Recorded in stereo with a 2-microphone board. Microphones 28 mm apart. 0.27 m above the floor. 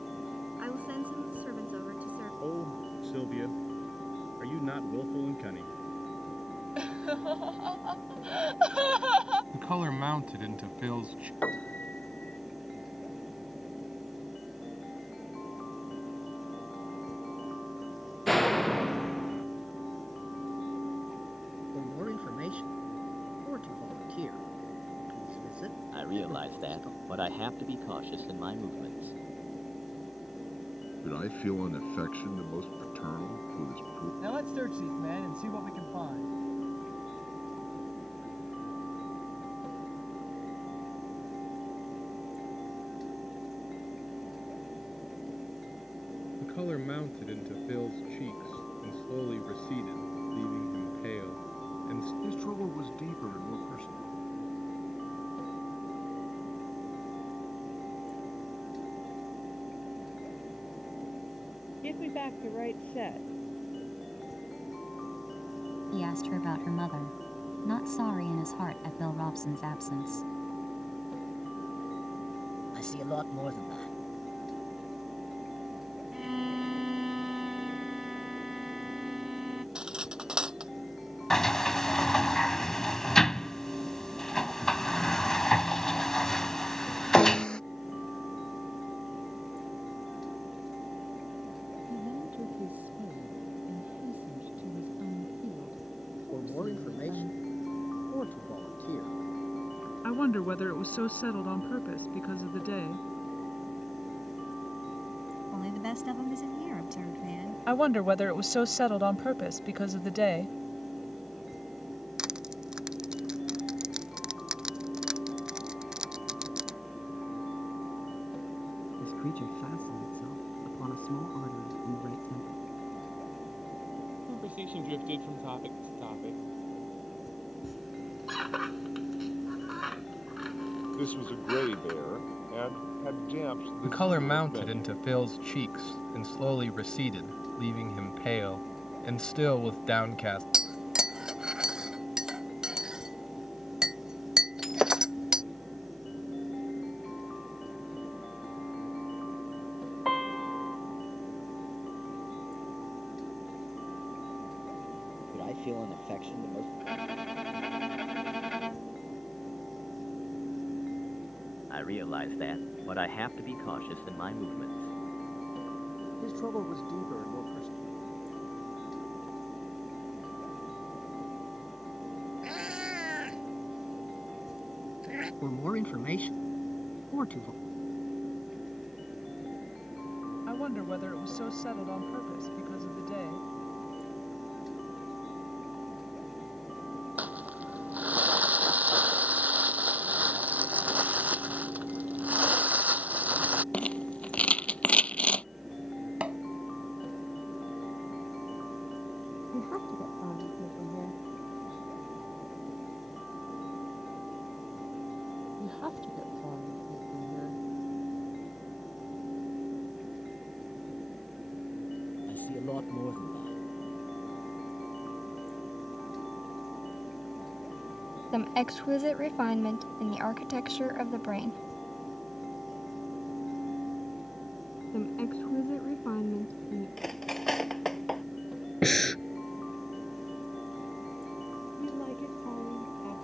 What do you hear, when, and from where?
0.6 s a woman speaking: 65° right (ahead or behind)
2.4 s a man speaking: 10° right (ahead or behind)
6.8 s laughter: 35° right (ahead or behind)
9.5 s a man speaking: 50° right (ahead or behind)
11.4 s a piano: 55° left (ahead or behind)
18.3 s a door slam: 10° left (ahead or behind)
21.7 s a man speaking: 40° right (ahead or behind)
25.9 s a man speaking: 80° right
31.0 s a man speaking: 60° left (ahead or behind)
34.2 s a man speaking: 40° right (ahead or behind)
46.4 s a man speaking: 35° left (ahead or behind)
52.2 s a man speaking: 35° left (ahead or behind)
61.8 s a woman speaking: 55° left (ahead or behind)
65.9 s a woman speaking: 20° left (ahead or behind)
72.7 s a man speaking: 30° left (ahead or behind)
76.1 s a violin: 15° right (ahead or behind)
79.8 s cutlery clinking: 35° right (ahead or behind)
81.3 s a sliding door: 20° left (ahead or behind)
87.2 s a snare drum: 35° left (ahead or behind)
91.9 s a woman speaking: 75° right (ahead or behind)
96.3 s a man speaking: 80° left
100.0 s a woman speaking: 65° left (ahead or behind)
105.5 s a woman speaking: 25° right (ahead or behind)
107.7 s a woman speaking: 5° right (ahead or behind)
112.2 s crushing: 20° right (ahead or behind)
119.0 s a man speaking: 60° left (ahead or behind)
124.3 s a man speaking: 60° right (ahead or behind)
127.6 s a squeak: centre (ahead or behind)
131.0 s a man speaking: 50° left (ahead or behind)
133.8 s a man speaking: 30° left (ahead or behind)
140.5 s tapping: 25° right (ahead or behind)
144.6 s breaking glass: 10° right (ahead or behind)
150.1 s a piano: centre (ahead or behind)
155.3 s a man speaking: 25° right (ahead or behind)
156.8 s a violin: 5° right (ahead or behind)
161.7 s a man speaking: 70° left (ahead or behind)
166.2 s a man speaking: 20° left (ahead or behind)
172.4 s a cat meowing: 25° right (ahead or behind)
175.4 s a man speaking: 60° left (ahead or behind)
180.5 s a woman speaking: 25° left (ahead or behind)
187.2 s crumpling: 65° right (ahead or behind)
193.7 s a rattle: 45° left (ahead or behind)
196.2 s a pop: 50° right (ahead or behind)
199.5 s a woman speaking: centre (ahead or behind)
205.6 s a woman speaking: 20° right (ahead or behind)
212.3 s a man speaking: 80° left
218.3 s a woman speaking: 15° right (ahead or behind)
224.9 s a woman speaking: 55° left (ahead or behind)
227.0 s cutlery clinking: 5° left (ahead or behind)
228.8 s breathing: 5° left (ahead or behind)
231.8 s a woman speaking: 65° left (ahead or behind)